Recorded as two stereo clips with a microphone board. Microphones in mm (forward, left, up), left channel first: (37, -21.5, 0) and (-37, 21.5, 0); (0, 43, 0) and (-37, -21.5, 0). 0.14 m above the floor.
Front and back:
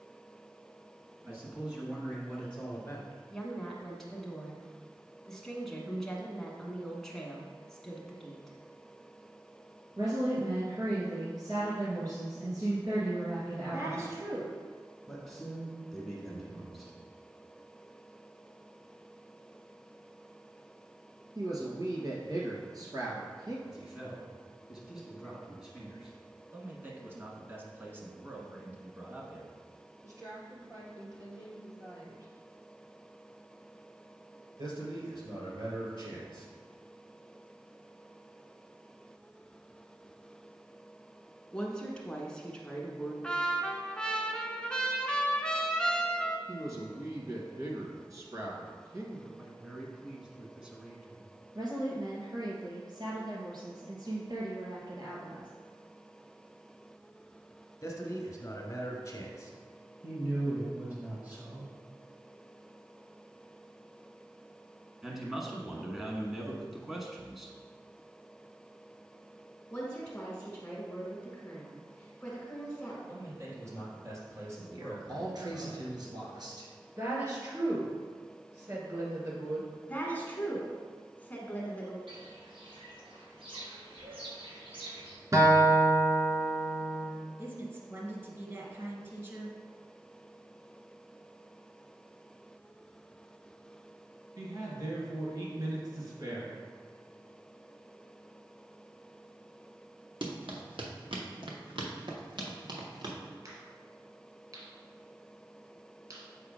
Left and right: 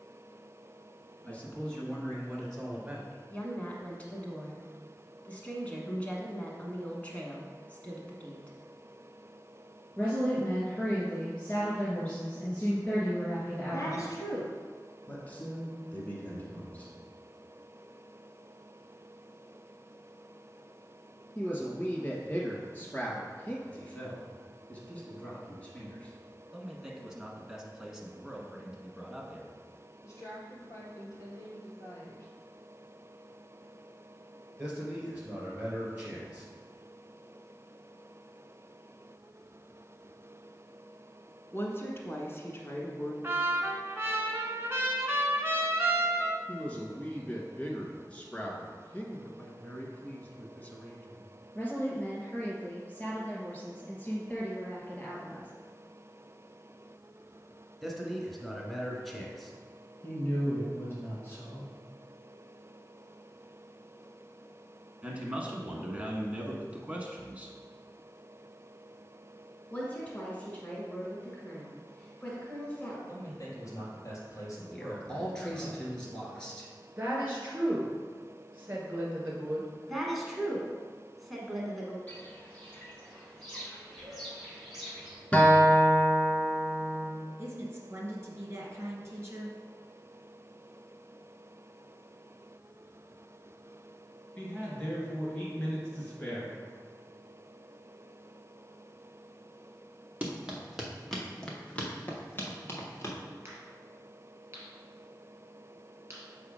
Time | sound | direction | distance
1.2 | a man speaking | 110° left | 1.7 m
3.3 | a woman speaking | 45° left | 1.1 m
10.0 | a woman speaking | 130° left | 2 m
13.7 | a woman speaking | 100° left | 2 m
15.1 | a man speaking | 55° left | 1.6 m
21.4 | a man speaking | 120° left | 2 m
23.7 | a man speaking | 80° left | 1.4 m
26.5 | a man speaking | 165° left | 1.1 m
30.0 | a woman speaking | 105° left | 2.5 m
34.6 | a man speaking | 170° left | 3 m
41.5 | a woman speaking | 45° left | 1.2 m
43.2 | a trumpet | 100° right | 0.7 m
46.5 | a man speaking | 125° left | 1.6 m
49.4 | a man speaking | 85° left | 1.1 m
51.5 | a woman speaking | 125° left | 2.5 m
57.8 | a man speaking | 30° right | 1.2 m
60.0 | a man speaking | 95° left | 1.4 m
65.0 | a man speaking | 130° right | 1.0 m
69.7 | a woman speaking | 25° left | 1.6 m
73.1 | a man speaking | 100° left | 2.5 m
74.7 | a man speaking | 140° left | 1.9 m
77.0 | a woman speaking | straight behind | 1.9 m
79.9 | a woman speaking | 30° right | 1.3 m
82.1 | footsteps | 130° left | 2 m
85.3 | a guitar | 125° left | 1.0 m
87.4 | a woman speaking | 160° right | 1.9 m
94.4 | a man speaking | 130° left | 2.5 m
100.2 | running footsteps | 170° left | 1.7 m
103.5 | a crack | 175° right | 2.5 m